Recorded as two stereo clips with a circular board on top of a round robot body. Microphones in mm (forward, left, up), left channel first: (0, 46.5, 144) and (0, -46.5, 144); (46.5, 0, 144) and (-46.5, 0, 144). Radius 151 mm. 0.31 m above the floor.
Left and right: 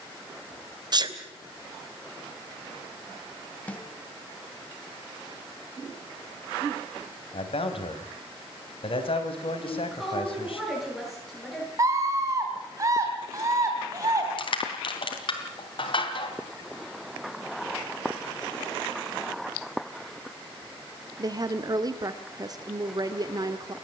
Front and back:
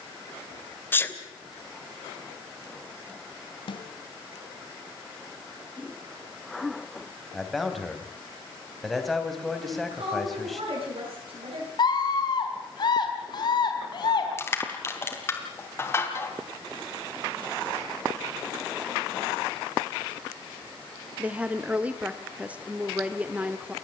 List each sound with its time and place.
0.9 s a sneeze: 60° right, 2.5 m
3.7 s a snare drum: 15° left, 2.5 m
7.3 s a man speaking: 90° left, 3 m
9.6 s a woman speaking: straight behind, 9 m
11.8 s a scream: 35° right, 4 m
14.4 s crushing: 60° left, 3 m
21.2 s a woman speaking: 110° right, 1.3 m